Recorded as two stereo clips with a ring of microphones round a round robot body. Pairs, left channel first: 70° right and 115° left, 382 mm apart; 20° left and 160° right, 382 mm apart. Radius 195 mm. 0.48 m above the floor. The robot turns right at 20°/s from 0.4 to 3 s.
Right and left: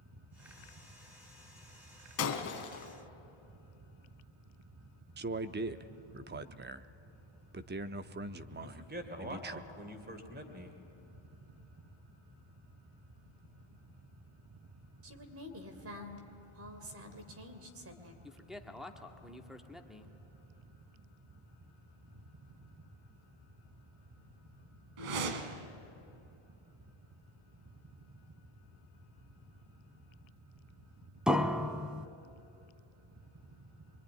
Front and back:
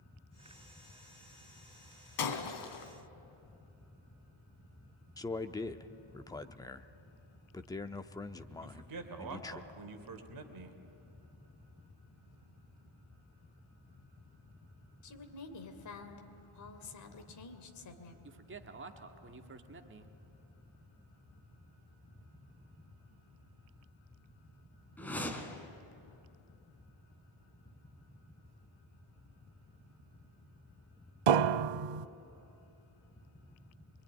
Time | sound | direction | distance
2.2 | breaking glass | 10° right | 2 m
5.2 | a man speaking | 95° left | 0.7 m
8.6 | a man speaking | 175° left | 2.5 m
15.0 | a woman speaking | 60° left | 2.5 m
18.2 | a man speaking | 160° right | 1.5 m
25.0 | a whoosh | 110° left | 1.7 m
31.3 | a piano | 160° right | 0.5 m